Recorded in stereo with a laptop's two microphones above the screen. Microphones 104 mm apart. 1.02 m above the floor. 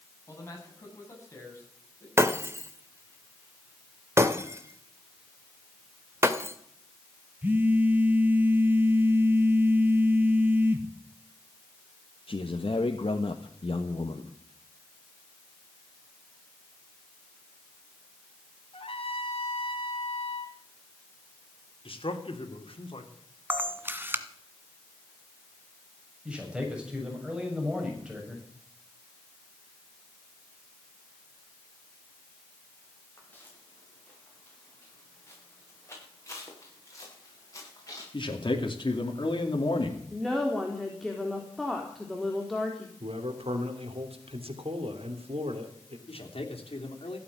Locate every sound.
0.3 s a man speaking: 30° left (ahead or behind), 8.5 m
2.2 s breaking glass: 25° right (ahead or behind), 1.8 m
7.4 s a phone buzzing: 20° right (ahead or behind), 1.2 m
12.3 s a man speaking: 65° left (ahead or behind), 1.3 m
18.7 s a trumpet: 70° left (ahead or behind), 3 m
21.9 s a man speaking: 65° left (ahead or behind), 3 m
23.5 s a camera shutter: 20° right (ahead or behind), 1.6 m
26.2 s a man speaking: 10° right (ahead or behind), 6.5 m
33.2 s footsteps: 20° left (ahead or behind), 8 m; by 38.0 s 35° left (ahead or behind), 7.5 m
38.1 s a man speaking: 55° left (ahead or behind), 2.5 m
40.1 s a woman speaking: centre (ahead or behind), 3 m
43.0 s a man speaking: 80° right, 2.5 m
46.1 s a man speaking: 75° left (ahead or behind), 3 m